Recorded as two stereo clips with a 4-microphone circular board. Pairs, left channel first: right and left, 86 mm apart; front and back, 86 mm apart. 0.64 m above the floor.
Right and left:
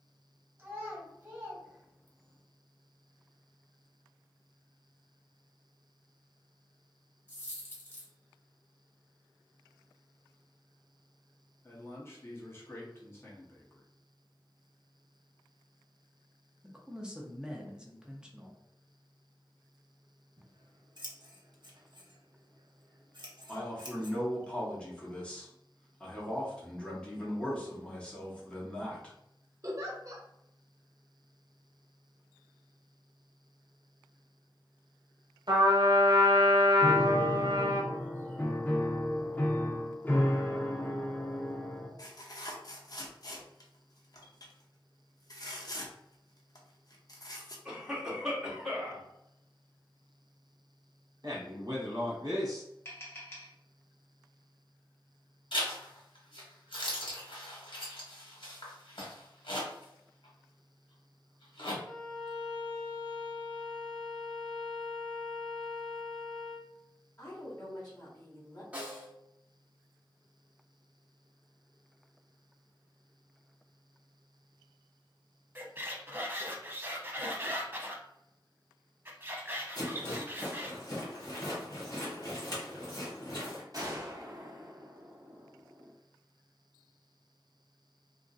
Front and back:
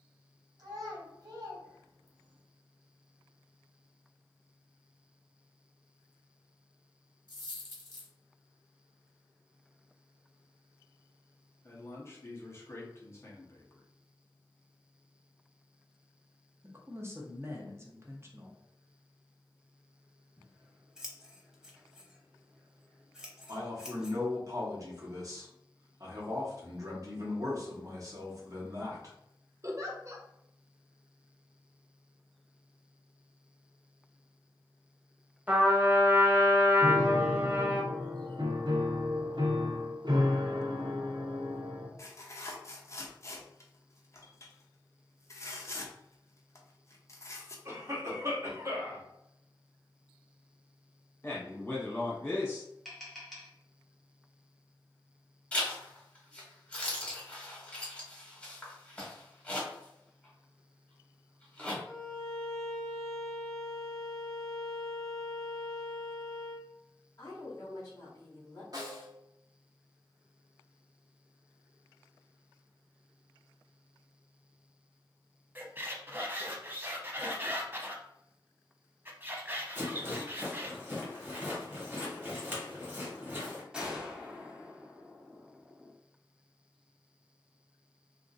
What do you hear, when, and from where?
0.6 s a child speaking: 155° left, 1.4 m
7.3 s a dropped coin: 25° right, 1.3 m
11.6 s a man speaking: 45° right, 0.8 m
16.6 s a man speaking: 160° left, 0.6 m
20.4 s scissors: 100° left, 0.7 m
23.5 s a man speaking: 165° right, 1.0 m
29.6 s a giggle: 135° left, 0.6 m
35.5 s a trumpet: 110° left, 0.8 m
36.8 s a piano: 160° right, 0.5 m
42.0 s tearing paper: 50° right, 0.6 m
47.6 s a cough: 165° left, 1.4 m
51.2 s a man speaking: 65° left, 1.5 m
52.9 s tapping: 90° right, 1.1 m
55.5 s a zipper: 75° right, 1.1 m
61.8 s a violin: 25° right, 1.5 m
67.2 s a woman speaking: 30° right, 1.3 m
68.7 s a snare drum: 160° left, 0.9 m
75.5 s a squeak: 135° left, 0.6 m
79.8 s a rattle: 120° right, 1.8 m
83.7 s a gunshot: 105° left, 0.8 m